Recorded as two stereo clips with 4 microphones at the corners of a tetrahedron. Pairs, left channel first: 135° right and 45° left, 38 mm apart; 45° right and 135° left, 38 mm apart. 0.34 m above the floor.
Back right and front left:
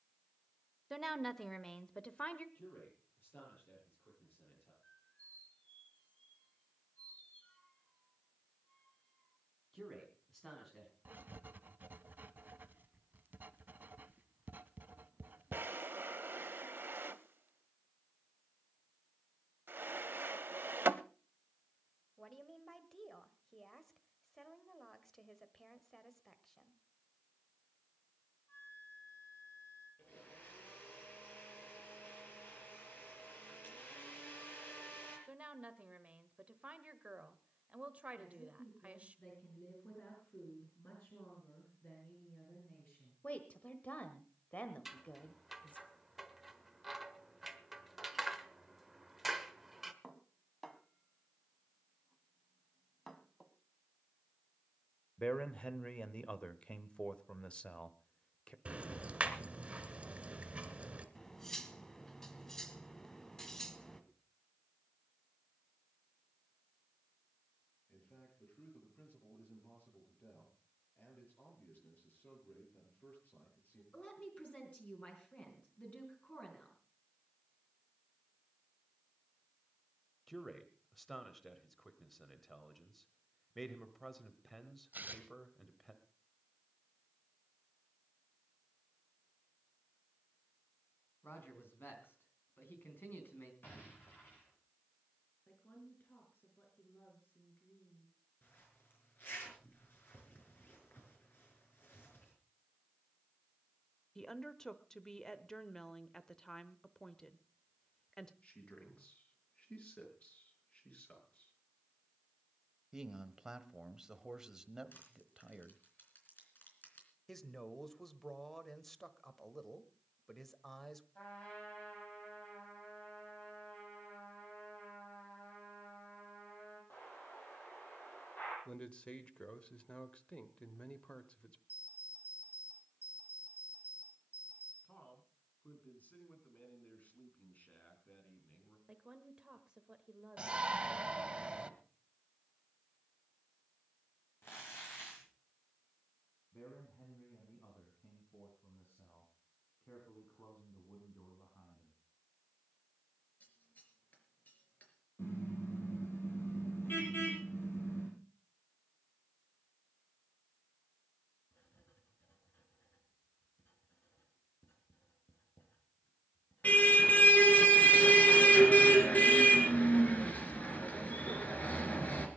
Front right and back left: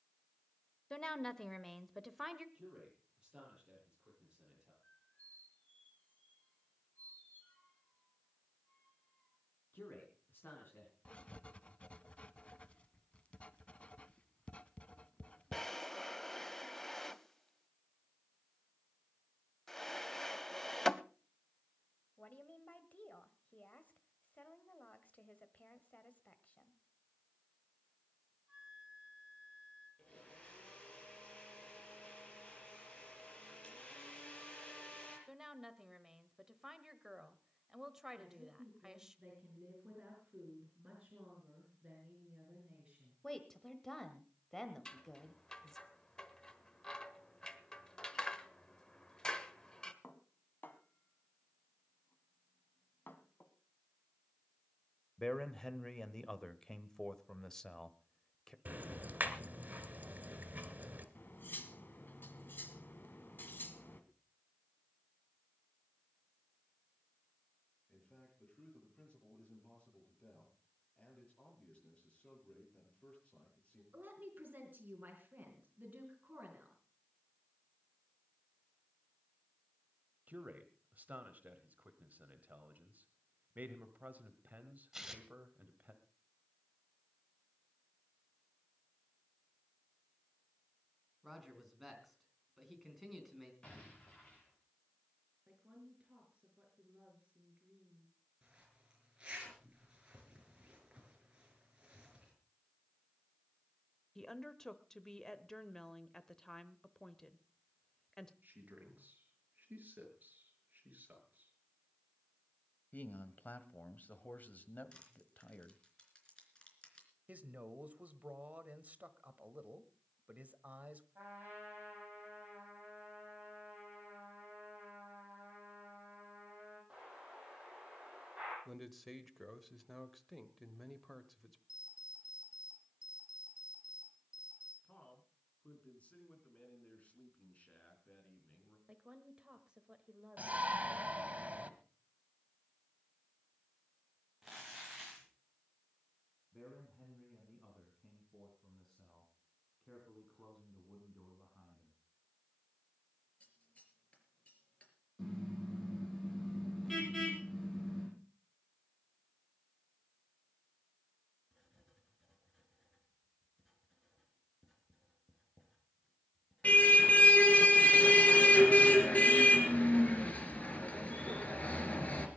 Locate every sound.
0.9 s a woman speaking: 25° right, 0.9 m; by 2.5 s 145° right, 1.0 m
2.5 s a man speaking: 155° right, 9.5 m
4.8 s a squeak: 85° right, 4 m
9.7 s a man speaking: 55° right, 3.5 m
11.1 s writing: 10° left, 0.6 m
15.5 s a drawer: 35° left, 0.5 m
22.2 s a woman speaking: 60° right, 1.4 m
28.5 s a flute: 155° right, 6.5 m
30.0 s a blender: 105° right, 6.5 m
35.3 s a woman speaking: 70° left, 1.2 m
38.2 s a woman speaking: 160° right, 5.5 m
43.2 s a woman speaking: 115° right, 1.2 m
44.9 s scissors: 35° right, 1.3 m
50.0 s dishes clattering: 60° right, 1.6 m
55.2 s a man speaking: 105° right, 1.0 m
58.6 s ticking: 100° left, 2.0 m
61.1 s cutlery clinking: 60° right, 1.3 m
67.9 s a man speaking: 100° right, 7.5 m
73.9 s a woman speaking: 175° left, 4 m
80.3 s a man speaking: 140° left, 1.3 m
84.9 s tearing paper: 60° left, 2.5 m
91.2 s a man speaking: 135° right, 3.5 m
93.6 s an explosion: 105° right, 7 m
95.5 s a woman speaking: 165° right, 4.5 m
98.4 s a zipper: 160° right, 6 m
104.2 s a woman speaking: 90° right, 0.8 m
108.4 s a man speaking: straight behind, 5.5 m
112.9 s a man speaking: 30° right, 1.3 m
114.9 s crushing: 105° right, 3.5 m
117.3 s a man speaking: 145° left, 1.1 m
121.2 s a trumpet: 170° left, 8.5 m
126.9 s an explosion: 160° right, 9 m
128.7 s a man speaking: 130° right, 1.1 m
131.7 s an alarm clock: 160° right, 6 m
134.8 s a man speaking: 95° right, 4 m
138.9 s a woman speaking: 95° left, 1.0 m
140.4 s a shout: 100° left, 1.5 m
144.4 s crumpling: 145° right, 9 m
146.5 s a man speaking: 125° right, 3.5 m
153.4 s scissors: 95° right, 3.5 m
155.2 s a car horn: 125° right, 6 m
161.5 s writing: 130° right, 3 m
166.6 s a car horn: 90° right, 3 m